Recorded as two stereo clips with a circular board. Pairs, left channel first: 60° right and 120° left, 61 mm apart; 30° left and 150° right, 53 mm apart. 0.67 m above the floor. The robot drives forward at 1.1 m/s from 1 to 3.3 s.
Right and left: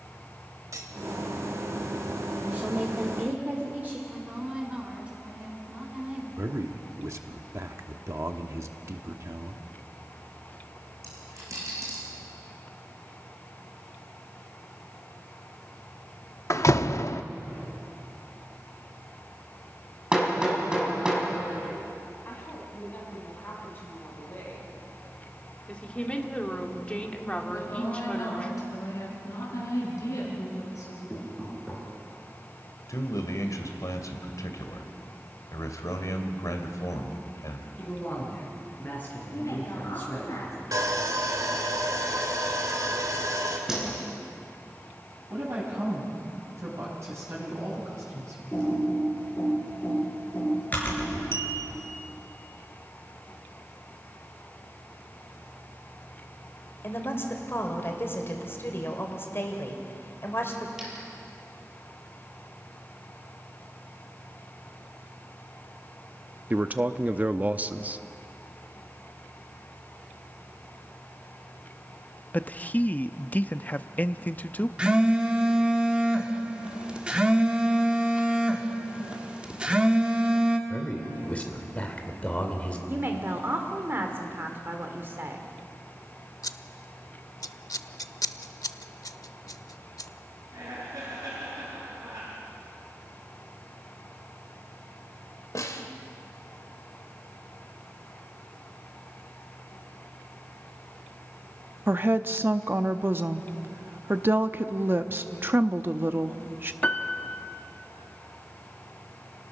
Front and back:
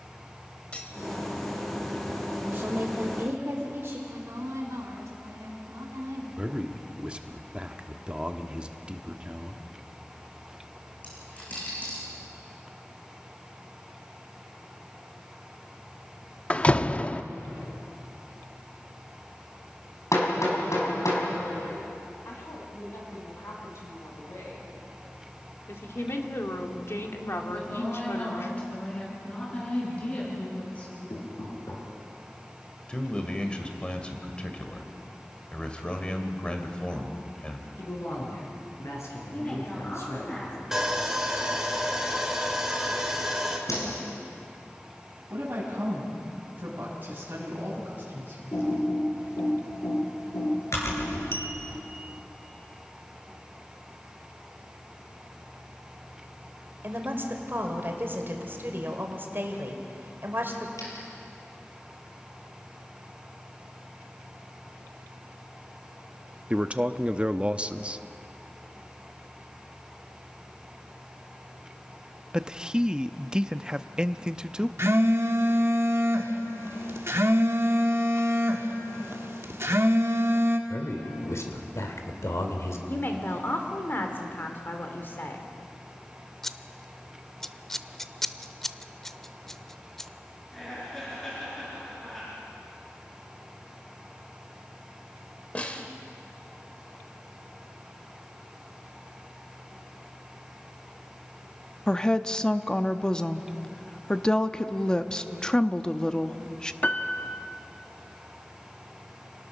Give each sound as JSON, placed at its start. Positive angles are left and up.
{"t": 0.7, "sound": "cutlery clinking", "azimuth_deg": 95, "distance_m": 2.0}
{"t": 2.4, "sound": "a woman speaking", "azimuth_deg": 175, "distance_m": 1.4}
{"t": 4.1, "sound": "a woman speaking", "azimuth_deg": -170, "distance_m": 6.5}
{"t": 6.4, "sound": "a man speaking", "azimuth_deg": 145, "distance_m": 1.1}
{"t": 11.0, "sound": "a dropped coin", "azimuth_deg": 90, "distance_m": 7.0}
{"t": 16.5, "sound": "a door slam", "azimuth_deg": -35, "distance_m": 0.6}
{"t": 20.1, "sound": "hammering", "azimuth_deg": 45, "distance_m": 5.0}
{"t": 22.2, "sound": "a woman speaking", "azimuth_deg": 0, "distance_m": 6.0}
{"t": 25.7, "sound": "a woman speaking", "azimuth_deg": 5, "distance_m": 2.0}
{"t": 27.5, "sound": "a woman speaking", "azimuth_deg": -35, "distance_m": 7.5}
{"t": 31.1, "sound": "knocking", "azimuth_deg": 35, "distance_m": 6.0}
{"t": 32.9, "sound": "a man speaking", "azimuth_deg": -40, "distance_m": 2.5}
{"t": 37.8, "sound": "a man speaking", "azimuth_deg": 0, "distance_m": 7.0}
{"t": 39.3, "sound": "a woman speaking", "azimuth_deg": -30, "distance_m": 8.5}
{"t": 40.7, "sound": "sawing", "azimuth_deg": 130, "distance_m": 2.5}
{"t": 43.7, "sound": "a whoosh", "azimuth_deg": 40, "distance_m": 6.5}
{"t": 45.3, "sound": "a woman speaking", "azimuth_deg": 160, "distance_m": 6.0}
{"t": 48.5, "sound": "typing on a keyboard", "azimuth_deg": 0, "distance_m": 10.0}
{"t": 51.3, "sound": "a clink", "azimuth_deg": -15, "distance_m": 1.5}
{"t": 56.8, "sound": "a woman speaking", "azimuth_deg": -105, "distance_m": 3.0}
{"t": 60.8, "sound": "a dropped coin", "azimuth_deg": 40, "distance_m": 5.5}
{"t": 66.5, "sound": "a man speaking", "azimuth_deg": 160, "distance_m": 0.6}
{"t": 72.3, "sound": "a man speaking", "azimuth_deg": -90, "distance_m": 0.5}
{"t": 74.8, "sound": "a phone buzzing", "azimuth_deg": -170, "distance_m": 1.4}
{"t": 80.7, "sound": "a man speaking", "azimuth_deg": 5, "distance_m": 2.5}
{"t": 82.9, "sound": "a woman speaking", "azimuth_deg": 75, "distance_m": 2.5}
{"t": 86.4, "sound": "scissors", "azimuth_deg": -55, "distance_m": 0.6}
{"t": 90.5, "sound": "laughter", "azimuth_deg": 110, "distance_m": 7.5}
{"t": 95.5, "sound": "a snare drum", "azimuth_deg": -35, "distance_m": 2.0}
{"t": 101.9, "sound": "a woman speaking", "azimuth_deg": 95, "distance_m": 0.7}
{"t": 106.8, "sound": "a piano", "azimuth_deg": -10, "distance_m": 1.3}